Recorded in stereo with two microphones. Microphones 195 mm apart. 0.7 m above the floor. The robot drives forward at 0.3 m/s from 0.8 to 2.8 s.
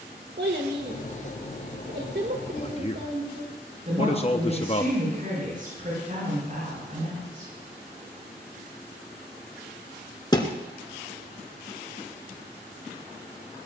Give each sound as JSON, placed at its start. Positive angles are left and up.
{"t": 0.4, "sound": "a child speaking", "side_deg": -65, "distance_m": 1.8}
{"t": 2.5, "sound": "a man speaking", "side_deg": 35, "distance_m": 0.8}
{"t": 3.9, "sound": "a woman speaking", "side_deg": -45, "distance_m": 9.0}
{"t": 10.3, "sound": "a thud", "side_deg": 20, "distance_m": 1.7}